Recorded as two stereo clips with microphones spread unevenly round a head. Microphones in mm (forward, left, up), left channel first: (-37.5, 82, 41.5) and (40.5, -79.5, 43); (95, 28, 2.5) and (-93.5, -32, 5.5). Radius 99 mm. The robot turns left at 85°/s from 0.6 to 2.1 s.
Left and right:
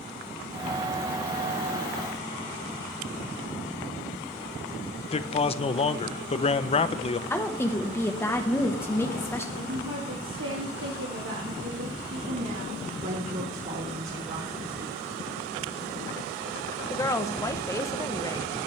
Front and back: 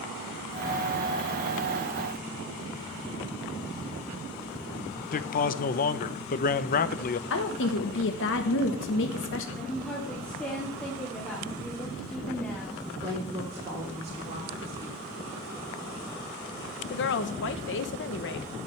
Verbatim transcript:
Dick paused no longer, but ran rapidly. I don't think it would be a bad move to make a special... The girl's white face at any rate.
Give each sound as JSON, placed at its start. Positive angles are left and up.
{"t": 5.1, "sound": "a man speaking", "azimuth_deg": 60, "distance_m": 0.7}
{"t": 7.3, "sound": "a woman speaking", "azimuth_deg": 40, "distance_m": 1.2}
{"t": 9.6, "sound": "a woman speaking", "azimuth_deg": -65, "distance_m": 2.0}
{"t": 13.0, "sound": "a woman speaking", "azimuth_deg": -100, "distance_m": 3.5}
{"t": 16.9, "sound": "a woman speaking", "azimuth_deg": 45, "distance_m": 0.8}